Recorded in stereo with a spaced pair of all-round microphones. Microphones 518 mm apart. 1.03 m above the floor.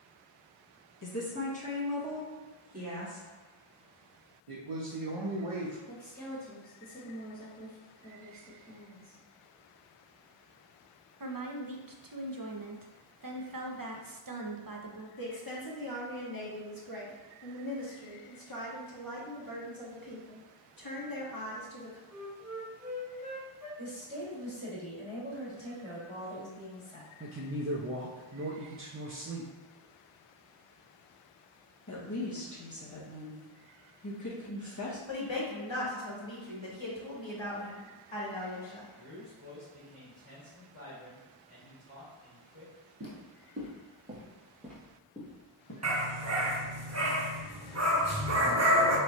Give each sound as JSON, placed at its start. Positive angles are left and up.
{"t": 1.0, "sound": "a woman speaking", "side_deg": 35, "distance_m": 1.1}
{"t": 4.5, "sound": "a man speaking", "side_deg": -75, "distance_m": 1.0}
{"t": 5.9, "sound": "a woman speaking", "side_deg": 15, "distance_m": 1.1}
{"t": 11.2, "sound": "a woman speaking", "side_deg": -40, "distance_m": 0.6}
{"t": 15.2, "sound": "a woman speaking", "side_deg": 40, "distance_m": 1.4}
{"t": 22.1, "sound": "a flute", "side_deg": 80, "distance_m": 1.4}
{"t": 23.8, "sound": "a woman speaking", "side_deg": 65, "distance_m": 1.4}
{"t": 27.2, "sound": "a man speaking", "side_deg": -25, "distance_m": 0.5}
{"t": 31.9, "sound": "a woman speaking", "side_deg": 35, "distance_m": 1.2}
{"t": 35.1, "sound": "a woman speaking", "side_deg": 55, "distance_m": 1.3}
{"t": 39.0, "sound": "a man speaking", "side_deg": 60, "distance_m": 1.4}
{"t": 43.0, "sound": "footsteps", "side_deg": -40, "distance_m": 1.8}
{"t": 45.8, "sound": "a dog barking", "side_deg": -30, "distance_m": 0.7}